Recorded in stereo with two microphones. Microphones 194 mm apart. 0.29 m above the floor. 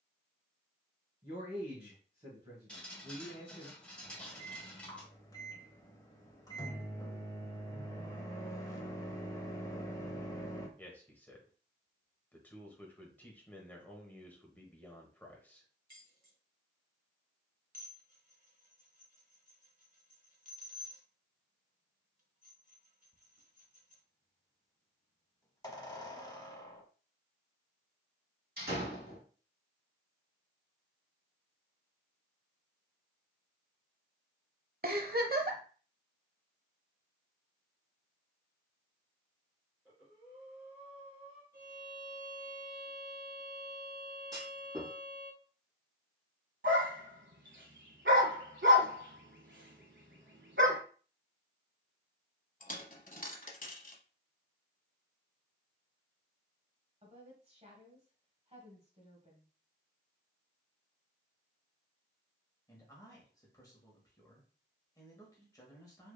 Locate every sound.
1.2 s a man speaking: 30° right (ahead or behind), 1.7 m
2.7 s dripping: 5° left (ahead or behind), 1.6 m
4.0 s a microwave: 20° left (ahead or behind), 0.8 m
10.8 s a man speaking: 10° left (ahead or behind), 0.9 m
15.9 s keys jangling: 50° right (ahead or behind), 2 m
17.7 s dishes clattering: 50° right (ahead or behind), 2 m
23.1 s a squeak: 20° left (ahead or behind), 1.1 m
28.6 s a door slam: 55° right (ahead or behind), 1.8 m
34.8 s a giggle: 50° right (ahead or behind), 0.7 m
39.9 s breathing: 5° right (ahead or behind), 2.0 m
41.5 s a violin: 45° right (ahead or behind), 2.5 m
44.3 s a clunk: 20° right (ahead or behind), 2 m
46.6 s a dog barking: 70° right (ahead or behind), 1.0 m
52.6 s a dropped coin: 45° left (ahead or behind), 0.7 m
57.0 s a woman speaking: 35° right (ahead or behind), 1.5 m
62.7 s a man speaking: 20° left (ahead or behind), 1.2 m